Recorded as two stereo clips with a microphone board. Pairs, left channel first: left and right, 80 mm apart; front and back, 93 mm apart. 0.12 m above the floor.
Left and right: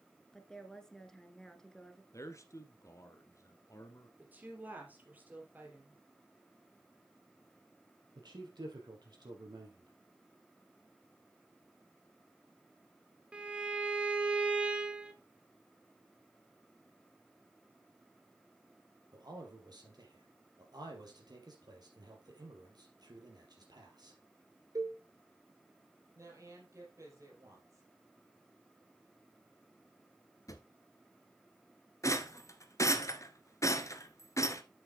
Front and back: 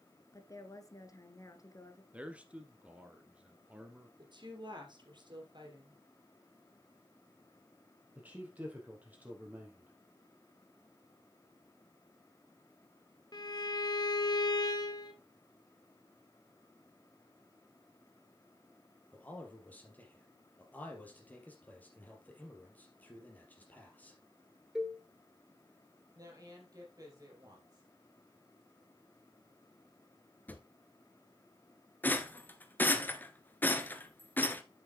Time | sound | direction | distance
0.3 | a woman speaking | 10° left | 1.3 m
2.1 | a man speaking | 110° left | 1.4 m
4.2 | a woman speaking | 155° right | 3 m
8.2 | a man speaking | 110° right | 3.5 m
13.3 | a violin | 15° right | 1.1 m
19.1 | a man speaking | 70° right | 3 m
24.8 | a cowbell | 100° right | 1.5 m
26.1 | a woman speaking | 135° right | 4 m
30.5 | a drawer | 65° left | 0.9 m
32.0 | a rattle | 65° left | 0.9 m